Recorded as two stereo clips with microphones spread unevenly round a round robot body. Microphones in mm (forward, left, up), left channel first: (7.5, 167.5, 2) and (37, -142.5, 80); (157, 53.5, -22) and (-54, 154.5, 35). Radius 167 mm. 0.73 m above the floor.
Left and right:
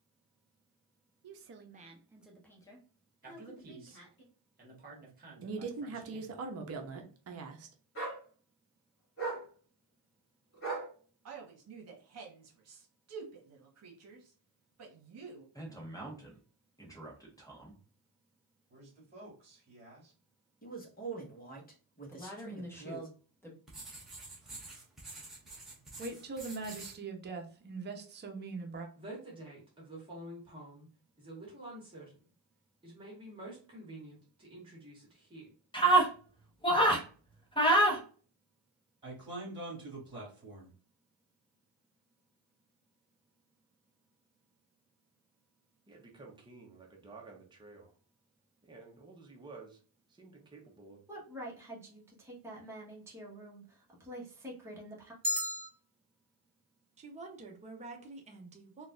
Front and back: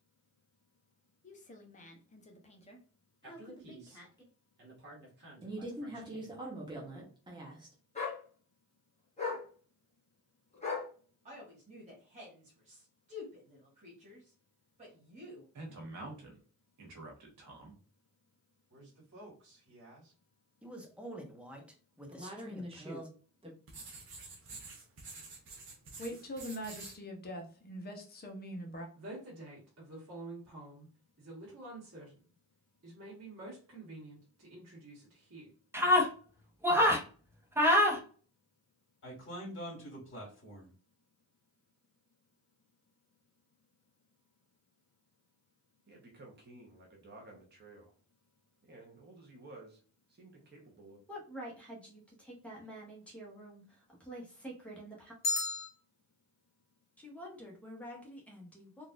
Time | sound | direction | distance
1.2 | a woman speaking | 45° right | 0.6 m
3.2 | a man speaking | 155° right | 1.4 m
5.4 | a woman speaking | 120° right | 0.7 m
8.0 | a dog barking | 40° left | 1.9 m
11.2 | a woman speaking | 130° right | 1.2 m
15.6 | a man speaking | 165° left | 1.2 m
18.7 | a man speaking | 160° right | 1.7 m
20.6 | a man speaking | 60° left | 1.1 m
22.1 | a woman speaking | 85° left | 1.0 m
23.7 | writing | 170° right | 0.6 m
26.0 | a woman speaking | 20° right | 0.8 m
29.0 | a woman speaking | 165° right | 1.4 m
35.7 | a scream | 60° left | 1.0 m
39.0 | a man speaking | 5° right | 2 m
45.9 | a man speaking | 175° right | 0.8 m
51.1 | a woman speaking | 20° left | 1.0 m
55.2 | a bell | 10° right | 1.2 m
57.0 | a woman speaking | 10° right | 0.8 m